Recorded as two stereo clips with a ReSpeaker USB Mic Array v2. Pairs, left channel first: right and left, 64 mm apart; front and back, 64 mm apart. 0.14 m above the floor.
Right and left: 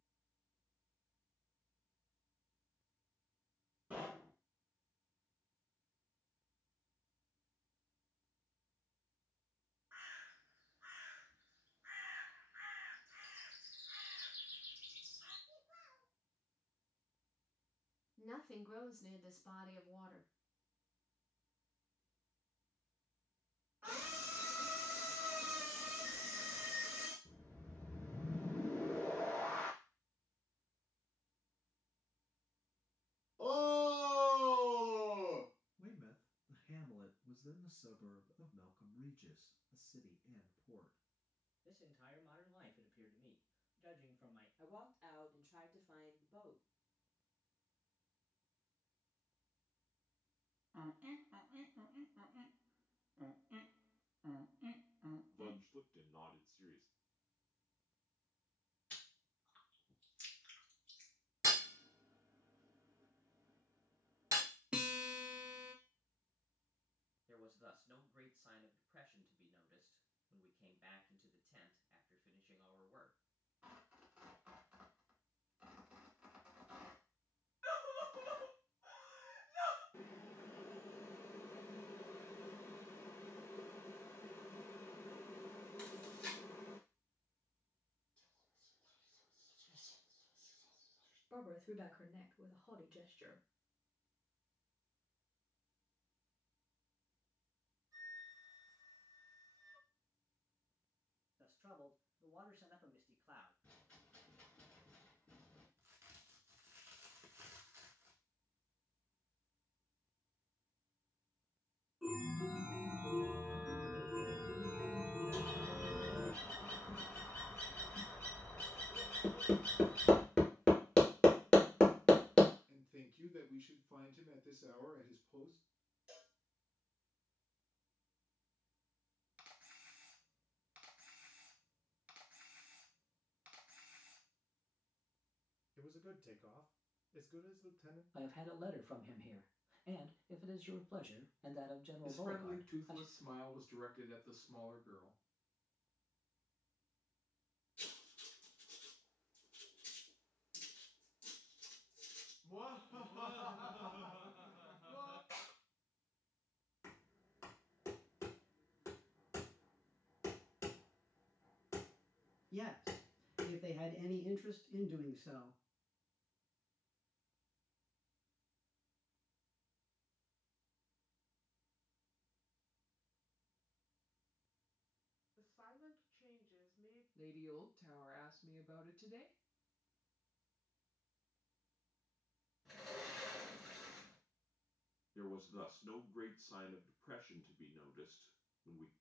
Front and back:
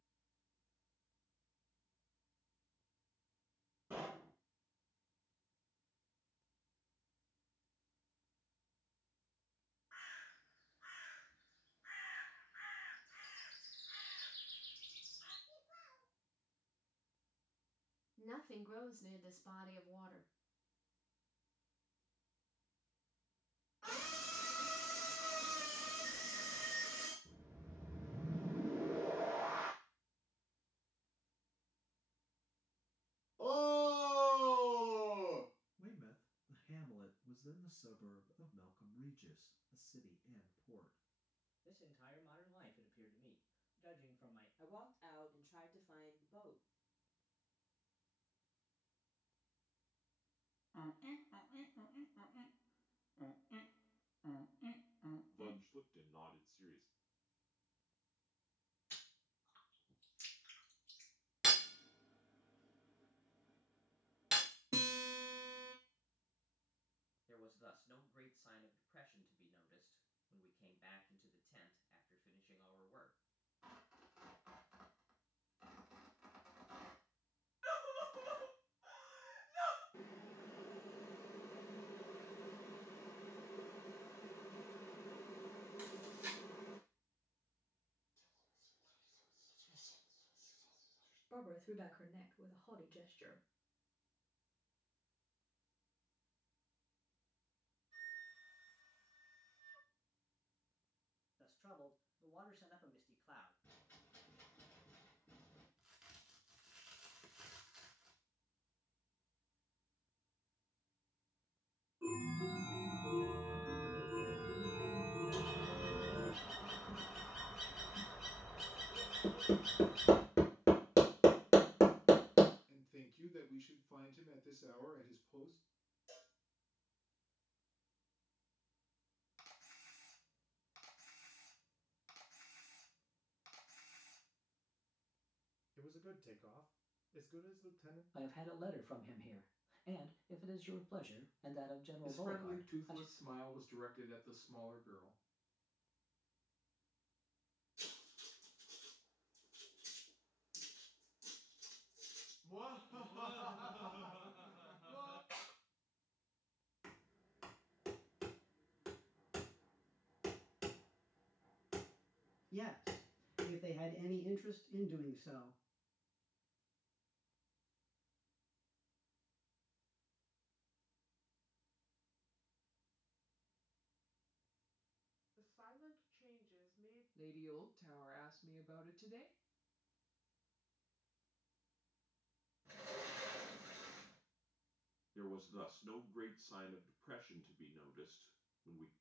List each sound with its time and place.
3.9 s knocking: 150° left, 1.7 m
9.9 s a bird: 45° left, 0.7 m
15.5 s a child speaking: 35° left, 1.5 m
18.2 s a woman speaking: 25° right, 1.2 m
23.8 s a scream: 80° left, 1.5 m
27.2 s a whoosh: 140° right, 0.8 m
33.4 s a shout: 35° right, 1.5 m
35.8 s a man speaking: 40° right, 2 m
41.6 s a man speaking: 5° left, 1.5 m
44.6 s a woman speaking: 40° left, 1.7 m
50.7 s a squeak: 40° left, 0.5 m
55.3 s a man speaking: 60° right, 1.3 m
58.9 s chewing: 30° right, 1.8 m
61.4 s hammering: 100° left, 0.6 m
64.7 s a guitar: 165° left, 0.6 m
67.3 s a man speaking: 35° left, 1.6 m
73.6 s tearing paper: 125° left, 1.1 m
77.6 s a scream: 95° right, 1.6 m
79.9 s boiling: 40° right, 0.6 m
85.8 s chewing: 145° right, 1.2 m
88.2 s whispering: 25° right, 1.6 m
91.3 s a woman speaking: 25° left, 1.4 m
97.9 s a flute: 85° left, 0.9 m
101.4 s a man speaking: 90° left, 1.2 m
103.6 s a rattle: 30° right, 2 m
105.8 s a crack: 105° left, 0.8 m
112.0 s a chime: straight behind, 1.1 m
115.3 s a bird: 95° right, 1.4 m
119.2 s hammering: 15° right, 1.1 m
122.7 s a man speaking: 90° left, 1.2 m
126.1 s a cowbell: 25° left, 1.1 m
129.4 s a camera shutter: 30° left, 0.6 m
135.8 s a man speaking: 135° left, 1.5 m
138.1 s a man speaking: 70° left, 1.1 m
142.0 s a man speaking: 35° right, 1.5 m
147.8 s writing: 150° right, 0.8 m
152.4 s laughter: 85° right, 1.2 m
155.3 s tearing paper: 55° right, 1.3 m
156.8 s knocking: 85° right, 1.1 m
162.5 s a man speaking: 20° left, 1.0 m
175.4 s a woman speaking: 130° right, 1.9 m
177.2 s a woman speaking: 55° right, 1.2 m
182.7 s a sliding door: 175° right, 1.2 m
185.2 s a man speaking: 105° right, 1.9 m